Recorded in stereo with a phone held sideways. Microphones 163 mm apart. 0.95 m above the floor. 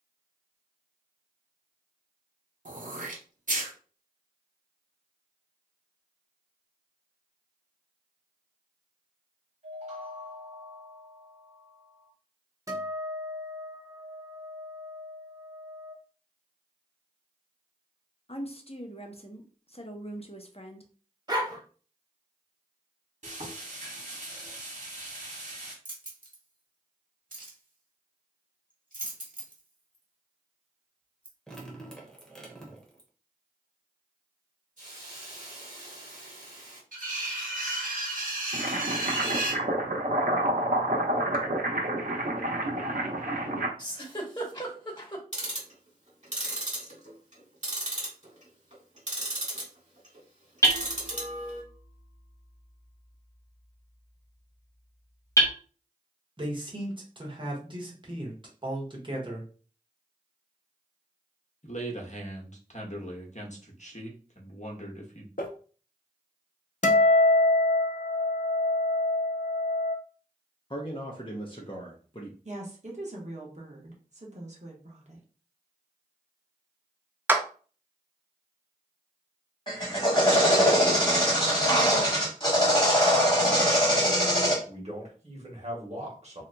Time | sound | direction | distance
2.6 | throat clearing | 60° right (ahead or behind) | 0.7 m
9.6 | a chime | 50° right (ahead or behind) | 1.6 m
12.7 | a guitar | 25° right (ahead or behind) | 0.9 m
18.3 | a woman speaking | 40° left (ahead or behind) | 0.6 m
21.3 | a dog barking | 30° right (ahead or behind) | 1.1 m
23.2 | frying | 55° right (ahead or behind) | 1.4 m
25.9 | keys jangling | 65° right (ahead or behind) | 1.6 m
31.5 | dripping | centre (ahead or behind) | 0.9 m
34.8 | a hiss | 60° right (ahead or behind) | 1.5 m
36.9 | cutlery clinking | 60° right (ahead or behind) | 1.0 m
38.5 | boiling | 65° right (ahead or behind) | 0.8 m
43.8 | a giggle | 30° left (ahead or behind) | 1.2 m
45.3 | ticking | 50° right (ahead or behind) | 1.4 m
50.6 | hammering | 20° left (ahead or behind) | 0.8 m
56.4 | a man speaking | 35° right (ahead or behind) | 1.2 m
61.6 | a man speaking | 50° left (ahead or behind) | 0.8 m
65.4 | crumpling | 65° left (ahead or behind) | 0.6 m
66.8 | a guitar | 55° left (ahead or behind) | 0.5 m
70.7 | a man speaking | 35° left (ahead or behind) | 0.6 m
72.5 | a woman speaking | 50° right (ahead or behind) | 1.1 m
77.3 | a clap | 15° right (ahead or behind) | 0.5 m
79.7 | a drill | 30° left (ahead or behind) | 1.5 m
84.7 | a man speaking | 45° right (ahead or behind) | 1.3 m